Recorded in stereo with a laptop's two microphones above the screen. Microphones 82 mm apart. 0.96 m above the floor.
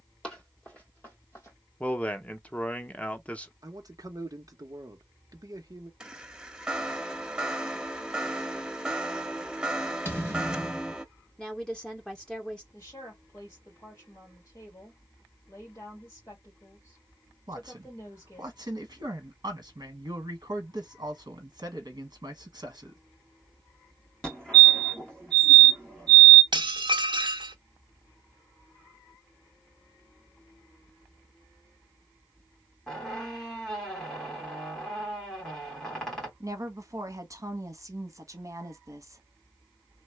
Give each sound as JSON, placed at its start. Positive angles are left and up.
{"t": 0.2, "sound": "running footsteps", "side_deg": 10, "distance_m": 2.0}
{"t": 1.8, "sound": "a man speaking", "side_deg": 15, "distance_m": 0.6}
{"t": 3.6, "sound": "a man speaking", "side_deg": -45, "distance_m": 0.8}
{"t": 6.0, "sound": "a chime", "side_deg": -10, "distance_m": 0.6}
{"t": 10.1, "sound": "a thud", "side_deg": 30, "distance_m": 1.4}
{"t": 11.4, "sound": "a woman speaking", "side_deg": 10, "distance_m": 0.7}
{"t": 12.7, "sound": "a woman speaking", "side_deg": 35, "distance_m": 1.7}
{"t": 17.5, "sound": "a man speaking", "side_deg": -55, "distance_m": 1.3}
{"t": 24.2, "sound": "a fire alarm", "side_deg": 10, "distance_m": 1.6}
{"t": 26.5, "sound": "dishes clattering", "side_deg": -70, "distance_m": 0.5}
{"t": 32.9, "sound": "a squeak", "side_deg": 5, "distance_m": 1.2}
{"t": 36.4, "sound": "a woman speaking", "side_deg": -40, "distance_m": 0.9}